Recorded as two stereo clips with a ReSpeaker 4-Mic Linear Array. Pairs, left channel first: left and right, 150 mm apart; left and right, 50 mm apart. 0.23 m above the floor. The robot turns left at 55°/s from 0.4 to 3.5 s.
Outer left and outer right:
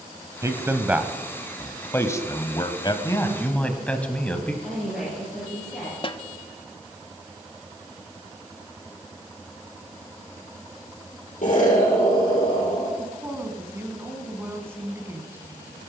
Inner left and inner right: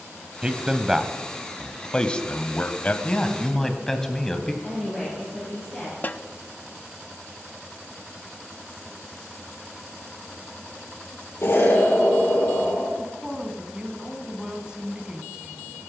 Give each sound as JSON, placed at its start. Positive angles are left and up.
{"t": 0.4, "sound": "a man speaking", "side_deg": -20, "distance_m": 1.2}
{"t": 3.0, "sound": "a man speaking", "side_deg": 20, "distance_m": 1.9}
{"t": 4.6, "sound": "a woman speaking", "side_deg": 0, "distance_m": 6.5}
{"t": 6.0, "sound": "a snare drum", "side_deg": 35, "distance_m": 0.6}
{"t": 11.4, "sound": "an explosion", "side_deg": 60, "distance_m": 6.5}
{"t": 13.0, "sound": "a woman speaking", "side_deg": -15, "distance_m": 2.5}